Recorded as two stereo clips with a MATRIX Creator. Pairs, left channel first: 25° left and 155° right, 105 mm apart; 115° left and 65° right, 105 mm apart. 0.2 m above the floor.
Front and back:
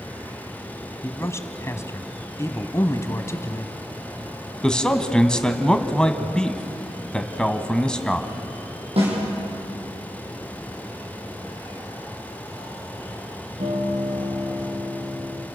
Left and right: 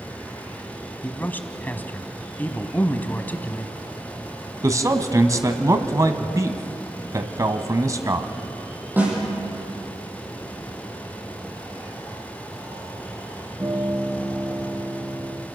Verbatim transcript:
He brushed past her, able only to articulate, "The substance that looked like beef that fell from the sky."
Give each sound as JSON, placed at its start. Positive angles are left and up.
{"t": 1.0, "sound": "a man speaking", "azimuth_deg": 55, "distance_m": 1.3}
{"t": 4.6, "sound": "a man speaking", "azimuth_deg": -55, "distance_m": 1.4}
{"t": 9.0, "sound": "a snare drum", "azimuth_deg": -140, "distance_m": 7.5}
{"t": 13.6, "sound": "a guitar", "azimuth_deg": -135, "distance_m": 4.5}